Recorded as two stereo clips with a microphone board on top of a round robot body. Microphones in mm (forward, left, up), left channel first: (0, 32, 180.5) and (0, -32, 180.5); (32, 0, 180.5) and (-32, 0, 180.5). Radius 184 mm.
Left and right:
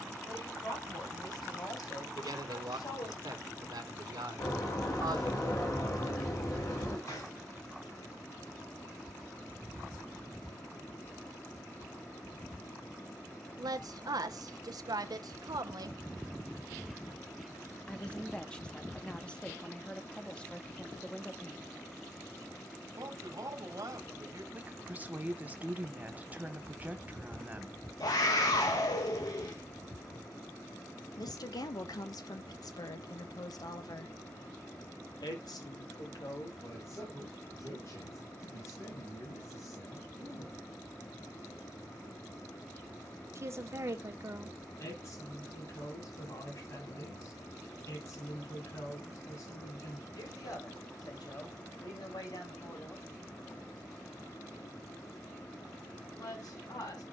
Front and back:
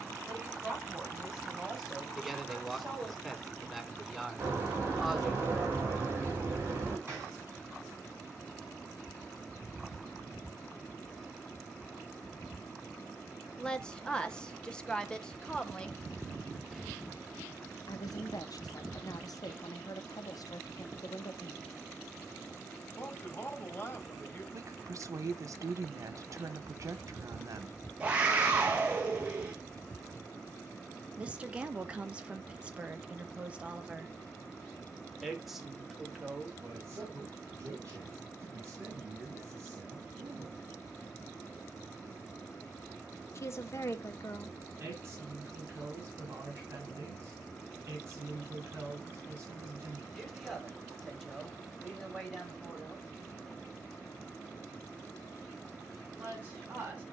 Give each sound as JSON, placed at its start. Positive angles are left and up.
{"t": 0.2, "sound": "a woman speaking", "azimuth_deg": 110, "distance_m": 6.0}
{"t": 2.2, "sound": "a man speaking", "azimuth_deg": -90, "distance_m": 2.5}
{"t": 4.4, "sound": "a door slam", "azimuth_deg": 125, "distance_m": 3.0}
{"t": 7.1, "sound": "a gunshot", "azimuth_deg": 125, "distance_m": 8.5}
{"t": 13.6, "sound": "a woman speaking", "azimuth_deg": -80, "distance_m": 0.9}
{"t": 17.9, "sound": "a woman speaking", "azimuth_deg": 20, "distance_m": 1.3}
{"t": 22.9, "sound": "a man speaking", "azimuth_deg": -55, "distance_m": 2.0}
{"t": 24.5, "sound": "a woman speaking", "azimuth_deg": -150, "distance_m": 1.5}
{"t": 28.0, "sound": "a scream", "azimuth_deg": 110, "distance_m": 1.0}
{"t": 31.2, "sound": "a woman speaking", "azimuth_deg": 110, "distance_m": 1.1}
{"t": 35.2, "sound": "a woman speaking", "azimuth_deg": 90, "distance_m": 2.5}
{"t": 36.6, "sound": "a man speaking", "azimuth_deg": 135, "distance_m": 7.5}
{"t": 43.4, "sound": "a woman speaking", "azimuth_deg": -45, "distance_m": 1.8}
{"t": 44.8, "sound": "a woman speaking", "azimuth_deg": 130, "distance_m": 8.5}
{"t": 50.1, "sound": "a man speaking", "azimuth_deg": 90, "distance_m": 4.0}
{"t": 56.1, "sound": "a woman speaking", "azimuth_deg": 115, "distance_m": 5.5}